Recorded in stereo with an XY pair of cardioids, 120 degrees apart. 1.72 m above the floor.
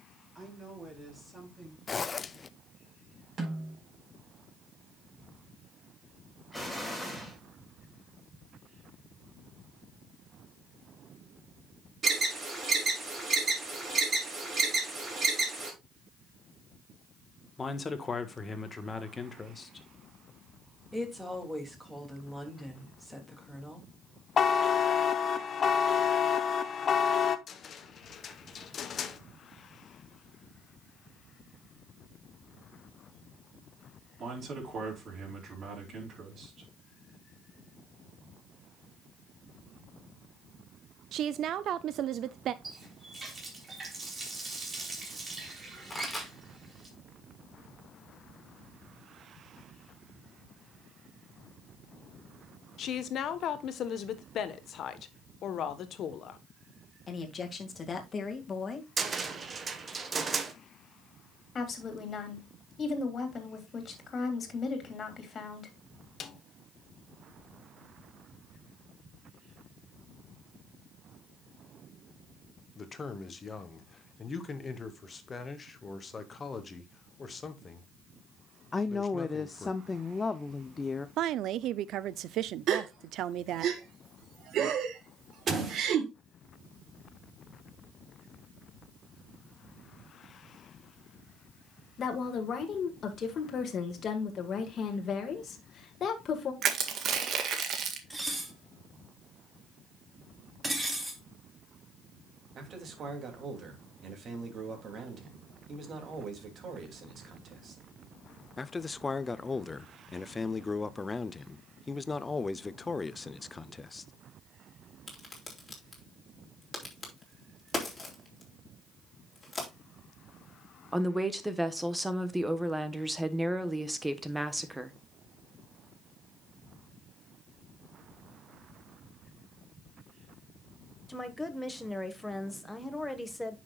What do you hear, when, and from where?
0.3 s a woman speaking: 20° right, 5 m; by 1.8 s 5° right, 4 m
1.9 s a zipper: 30° left, 0.5 m
3.4 s a snare drum: 40° right, 4.5 m
6.5 s an explosion: straight ahead, 5.5 m
12.0 s an alarm: 30° right, 6 m
17.6 s a man speaking: 25° left, 1.5 m
20.9 s a woman speaking: 5° right, 3 m
24.4 s a buzzer: 45° left, 0.9 m
27.5 s a cupboard door: 45° left, 1.1 m
34.2 s a man speaking: 45° right, 4.5 m
41.1 s a woman speaking: 60° right, 0.5 m
42.6 s a running tap: 25° right, 3.5 m
45.9 s a pop: 15° left, 5 m
52.8 s a woman speaking: 60° left, 1.2 m
57.1 s a woman speaking: 30° left, 2 m
59.0 s a cupboard door: 30° right, 1.3 m
61.5 s a woman speaking: 40° left, 3 m
66.2 s a snare drum: 50° left, 1.3 m
72.8 s a man speaking: 30° left, 1.3 m
78.7 s a woman speaking: 20° left, 0.6 m
81.2 s a woman speaking: 65° right, 0.6 m
82.7 s a gasp: 65° right, 1.5 m
85.5 s a door slam: 35° right, 4 m
92.0 s a woman speaking: 50° left, 1.8 m
96.6 s crushing: 55° right, 1.7 m
98.1 s dishes clattering: 10° right, 2.5 m
102.5 s a man speaking: 45° right, 3 m
108.6 s a man speaking: 20° left, 0.6 m
115.1 s a crack: 20° left, 3.5 m
120.9 s a woman speaking: 10° right, 1.2 m
131.1 s a woman speaking: 10° left, 1.5 m